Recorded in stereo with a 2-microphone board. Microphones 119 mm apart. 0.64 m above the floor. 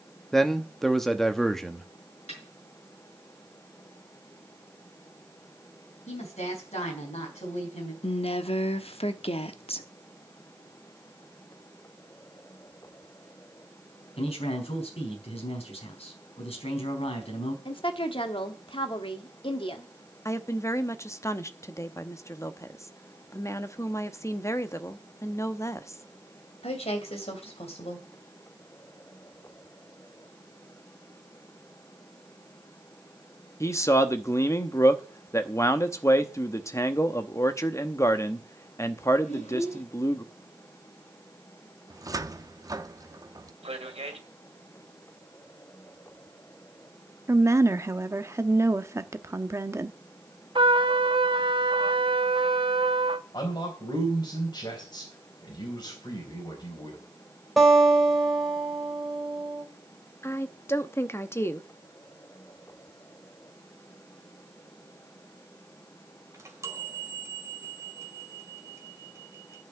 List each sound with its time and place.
0.3 s a man speaking: 5° left (ahead or behind), 1.0 m
2.3 s a snare drum: 60° left (ahead or behind), 5 m
6.1 s a woman speaking: 65° left (ahead or behind), 5 m
8.0 s a woman speaking: 55° left (ahead or behind), 0.9 m
14.2 s a man speaking: 55° left (ahead or behind), 4 m
17.6 s a woman speaking: 45° left (ahead or behind), 1.3 m
20.2 s a woman speaking: 25° left (ahead or behind), 0.7 m
26.6 s a woman speaking: 60° left (ahead or behind), 3 m
33.6 s a man speaking: 25° left (ahead or behind), 0.9 m
39.2 s a child speaking: 70° left (ahead or behind), 5 m
41.9 s a cupboard door: 30° right (ahead or behind), 0.7 m
43.6 s a man speaking: 60° right (ahead or behind), 2.5 m
47.3 s a woman speaking: 25° right (ahead or behind), 0.8 m
50.5 s a trumpet: 45° right (ahead or behind), 0.6 m
53.3 s a man speaking: 35° left (ahead or behind), 3.5 m
57.6 s a guitar: centre (ahead or behind), 3.5 m
60.2 s a woman speaking: 20° left (ahead or behind), 0.8 m
66.3 s a chime: 25° right (ahead or behind), 1.8 m